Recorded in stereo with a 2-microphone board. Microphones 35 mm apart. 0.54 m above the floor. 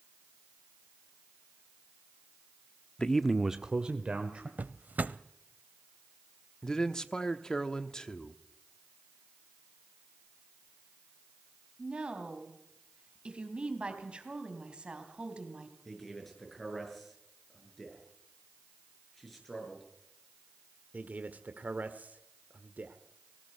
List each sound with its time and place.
3.0 s a man speaking: 25° left (ahead or behind), 0.7 m; by 4.5 s 35° right (ahead or behind), 2 m
4.6 s a drawer: 55° right (ahead or behind), 0.6 m
6.6 s a man speaking: 20° left (ahead or behind), 1.1 m
11.8 s a woman speaking: 30° right (ahead or behind), 3.5 m
15.8 s a man speaking: 5° left (ahead or behind), 7 m
20.9 s a man speaking: 55° right (ahead or behind), 1.2 m